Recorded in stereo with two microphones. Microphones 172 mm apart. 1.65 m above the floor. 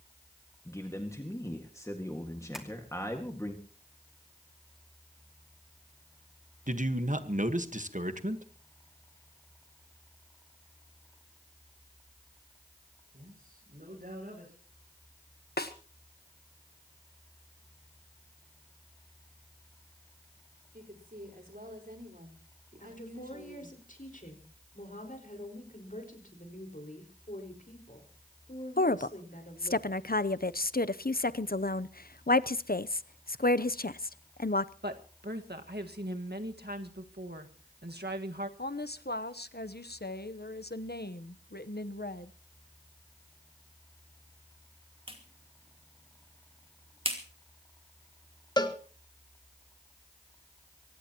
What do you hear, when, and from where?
0.7 s a man speaking: 15° left (ahead or behind), 1.9 m
2.5 s tapping: centre (ahead or behind), 2.5 m
6.7 s a man speaking: 45° right (ahead or behind), 1.4 m
13.1 s a man speaking: 55° right (ahead or behind), 6.5 m
15.6 s a snare drum: 65° left (ahead or behind), 1.4 m
20.7 s a woman speaking: 55° right (ahead or behind), 4.5 m
22.8 s a woman speaking: 50° left (ahead or behind), 5 m
28.8 s a woman speaking: 60° left (ahead or behind), 0.7 m
34.8 s a woman speaking: 70° right (ahead or behind), 1.7 m
38.6 s a woman speaking: 70° left (ahead or behind), 1.0 m
45.1 s a clap: 35° right (ahead or behind), 2.5 m
48.6 s a cowbell: 25° left (ahead or behind), 1.5 m